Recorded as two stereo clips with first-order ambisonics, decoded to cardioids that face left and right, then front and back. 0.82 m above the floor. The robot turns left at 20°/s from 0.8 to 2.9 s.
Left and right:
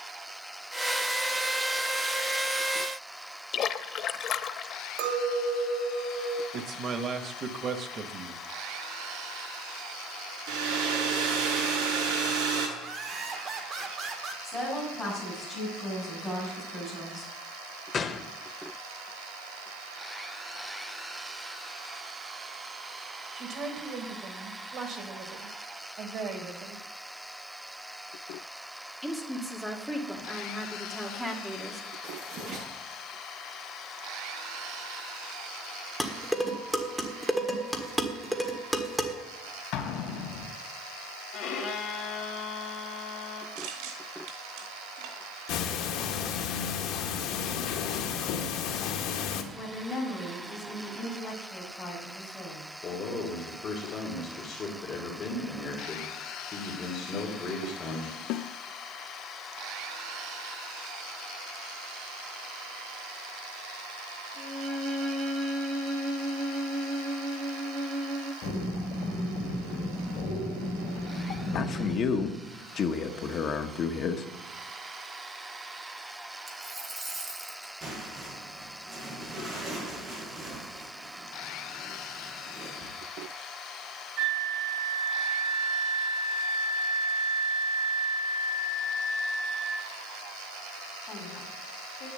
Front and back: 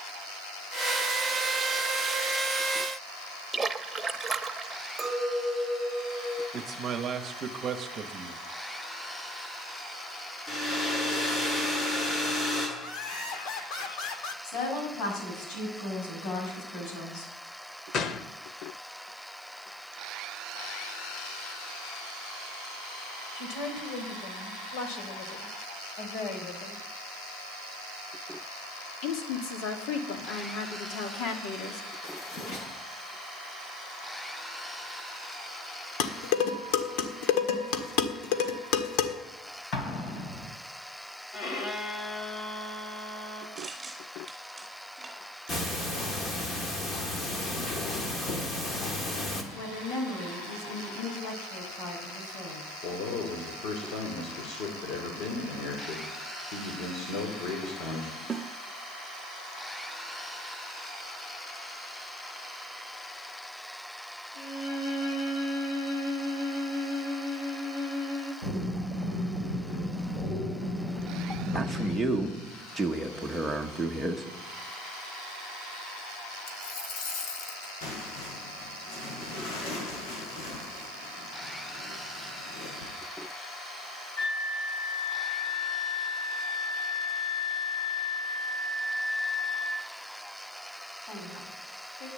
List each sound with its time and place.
3.5 s a splash: 110° left, 0.7 m
5.0 s a clink: 100° right, 1.8 m
6.5 s a man speaking: 140° right, 1.1 m
10.5 s a hair dryer: 60° right, 6.5 m
12.8 s laughter: 25° right, 2 m
14.4 s a woman speaking: 5° left, 7 m
17.9 s a gunshot: 40° left, 0.6 m
23.4 s a woman speaking: 30° right, 3 m
29.0 s a woman speaking: straight ahead, 2 m
32.0 s writing: 30° right, 9.5 m
36.0 s dishes clattering: straight ahead, 1.5 m
39.7 s an explosion: 55° left, 3 m
41.3 s a violin: 50° left, 2.5 m
43.5 s crushing: 100° right, 3 m
45.5 s ticking: 65° left, 1.7 m
49.5 s a woman speaking: 15° left, 4 m
52.8 s a man speaking: 30° left, 3 m
58.3 s a snare drum: 105° left, 0.6 m
64.3 s a violin: 25° right, 8 m
68.4 s breathing: 60° left, 3.5 m
71.5 s a man speaking: 100° left, 1.0 m
76.5 s a dropped coin: 10° right, 2.5 m
77.8 s tearing paper: 20° right, 7 m
84.2 s a flute: 35° right, 9.5 m
91.1 s a woman speaking: 45° left, 4 m